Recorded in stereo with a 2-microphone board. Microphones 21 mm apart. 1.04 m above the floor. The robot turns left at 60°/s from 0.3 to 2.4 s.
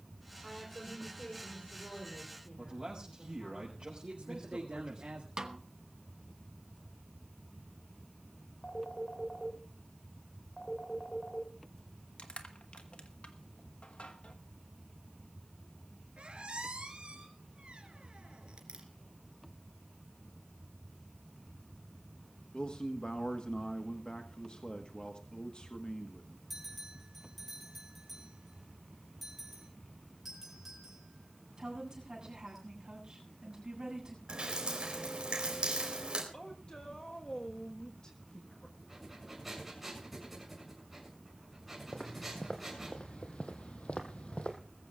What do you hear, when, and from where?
0.4 s a woman speaking: 160° right, 3.5 m; by 3.6 s 80° left, 3.5 m
2.6 s a man speaking: 30° right (ahead or behind), 5.5 m
4.0 s a man speaking: 75° right (ahead or behind), 1.8 m
5.4 s a snare drum: 30° right (ahead or behind), 1.0 m
8.6 s a phone ringing: 25° left (ahead or behind), 3 m
12.2 s crushing: 65° left (ahead or behind), 1.3 m
16.2 s a squeak: 55° right (ahead or behind), 2.5 m
22.5 s a man speaking: 45° left (ahead or behind), 1.2 m
26.5 s a bell: 5° right (ahead or behind), 5 m
30.2 s a doorbell: 10° right (ahead or behind), 7.5 m
31.6 s a woman speaking: 35° right (ahead or behind), 8.5 m
34.3 s dripping: 50° right (ahead or behind), 4 m
36.3 s a woman speaking: 40° left (ahead or behind), 1.3 m
38.8 s breathing: 10° right (ahead or behind), 6.5 m
41.9 s footsteps: 40° left (ahead or behind), 2.5 m; by 44.6 s 55° left (ahead or behind), 2 m